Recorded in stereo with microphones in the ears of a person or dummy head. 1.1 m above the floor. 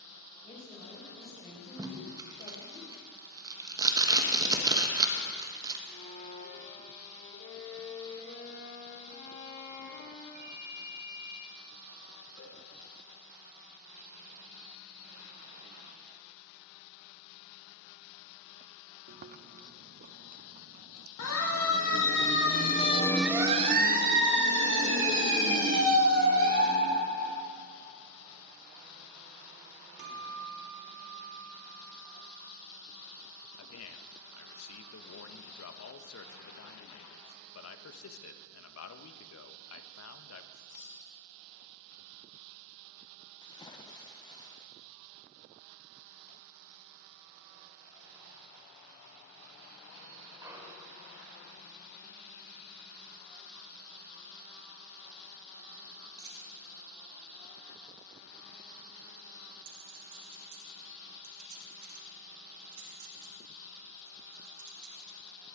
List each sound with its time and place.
0.4 s a woman speaking: 35° left (ahead or behind), 4.5 m
1.8 s tape being pulled: 15° right (ahead or behind), 1.2 m
5.9 s a violin: 35° left (ahead or behind), 3 m
10.3 s a ringtone: 50° right (ahead or behind), 4 m
12.4 s a cowbell: 80° left, 4 m
19.1 s chewing: 45° right (ahead or behind), 0.6 m
21.2 s a siren: 65° left (ahead or behind), 2.5 m; by 26.7 s 70° right (ahead or behind), 4 m
30.0 s a guitar: 60° right (ahead or behind), 3 m
33.6 s a man speaking: 70° left (ahead or behind), 1.1 m
40.5 s a squeak: 50° left (ahead or behind), 2.5 m
43.4 s a splash: 15° left (ahead or behind), 0.9 m
50.4 s a clunk: 15° right (ahead or behind), 1.8 m
56.2 s a dropped coin: 20° right (ahead or behind), 1.6 m
59.6 s a clink: 90° right, 6.5 m